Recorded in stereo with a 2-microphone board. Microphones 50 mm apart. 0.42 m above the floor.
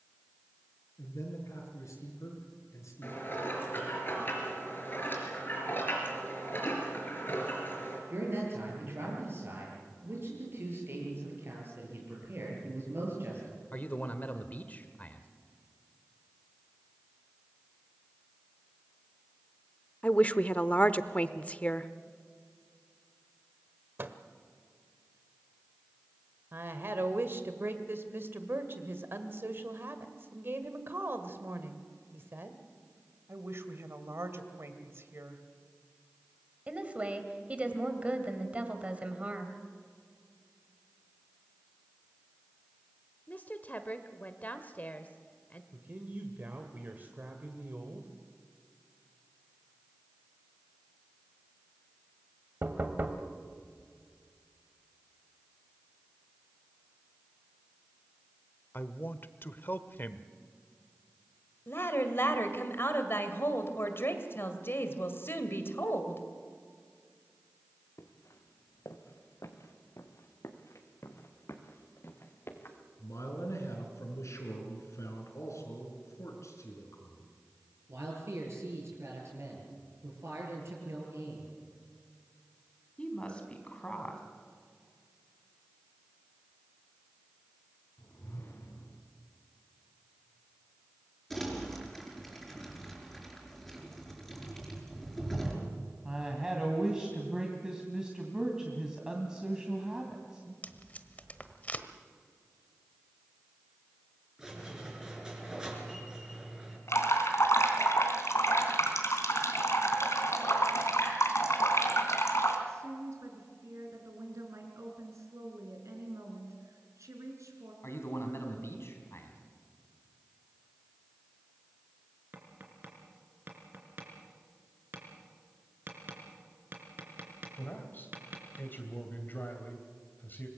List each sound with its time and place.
1.0 s a man speaking: 80° left, 5.5 m
3.0 s dishes clattering: 40° left (ahead or behind), 4.5 m
8.1 s a man speaking: 50° right (ahead or behind), 9.5 m
13.7 s a man speaking: 35° left (ahead or behind), 1.2 m
20.0 s a woman speaking: 30° left (ahead or behind), 0.8 m
24.0 s a microwave: 50° right (ahead or behind), 1.2 m
26.5 s a woman speaking: 50° right (ahead or behind), 1.9 m
33.3 s a woman speaking: 60° right (ahead or behind), 2 m
36.7 s a woman speaking: 25° right (ahead or behind), 2.5 m
43.3 s a woman speaking: 35° left (ahead or behind), 1.2 m
45.7 s a man speaking: 40° right (ahead or behind), 1.7 m
52.6 s knocking: 40° right (ahead or behind), 1.8 m
58.7 s a man speaking: 45° left (ahead or behind), 1.0 m
61.7 s a woman speaking: 50° left (ahead or behind), 2 m
68.0 s footsteps: 75° left (ahead or behind), 2.5 m; by 72.8 s 55° left (ahead or behind), 3.5 m
73.0 s a man speaking: 80° left, 5 m
77.9 s a man speaking: 60° right (ahead or behind), 7.5 m
83.0 s a woman speaking: 20° left (ahead or behind), 3.5 m
88.0 s a whoosh: 55° left (ahead or behind), 4 m
91.3 s crumpling: 5° left (ahead or behind), 6 m
96.0 s a woman speaking: 10° right (ahead or behind), 2.5 m
100.6 s tape being pulled: 30° left (ahead or behind), 1.2 m
104.4 s a squeak: 10° right (ahead or behind), 5 m
106.9 s dripping: 70° left (ahead or behind), 3 m
112.7 s a woman speaking: 80° right, 4.5 m
117.8 s a man speaking: 55° left (ahead or behind), 4 m
122.3 s tapping: 40° right (ahead or behind), 3.5 m
127.6 s a man speaking: 45° left (ahead or behind), 2.5 m